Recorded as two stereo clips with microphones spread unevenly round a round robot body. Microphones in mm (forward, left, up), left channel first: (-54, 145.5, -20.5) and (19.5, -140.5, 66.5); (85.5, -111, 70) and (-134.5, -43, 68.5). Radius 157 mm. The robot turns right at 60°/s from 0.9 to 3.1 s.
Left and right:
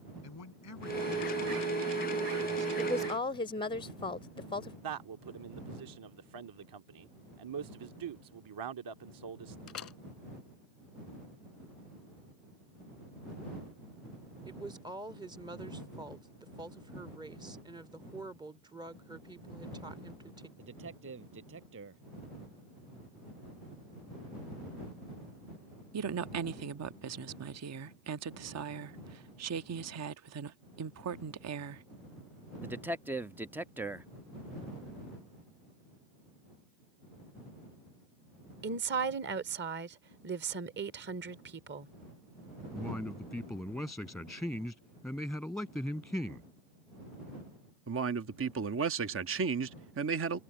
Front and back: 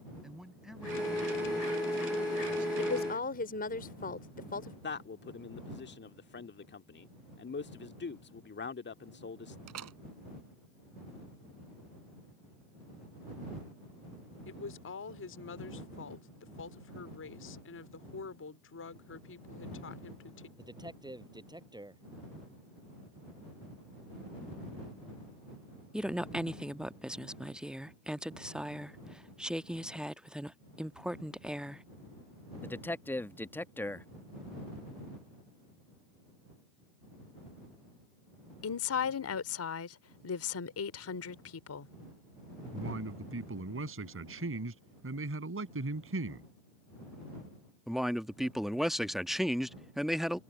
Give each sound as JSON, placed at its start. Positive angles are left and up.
{"t": 0.2, "sound": "a man speaking", "azimuth_deg": 75}
{"t": 2.8, "sound": "a woman speaking", "azimuth_deg": 20}
{"t": 4.8, "sound": "a man speaking", "azimuth_deg": -50}
{"t": 9.7, "sound": "a door slam", "azimuth_deg": 145}
{"t": 14.4, "sound": "a woman speaking", "azimuth_deg": 10}
{"t": 20.6, "sound": "a man speaking", "azimuth_deg": -125}
{"t": 25.9, "sound": "a woman speaking", "azimuth_deg": -110}
{"t": 32.6, "sound": "a man speaking", "azimuth_deg": 50}
{"t": 38.6, "sound": "a woman speaking", "azimuth_deg": -15}
{"t": 42.7, "sound": "a man speaking", "azimuth_deg": -170}
{"t": 47.9, "sound": "a man speaking", "azimuth_deg": -110}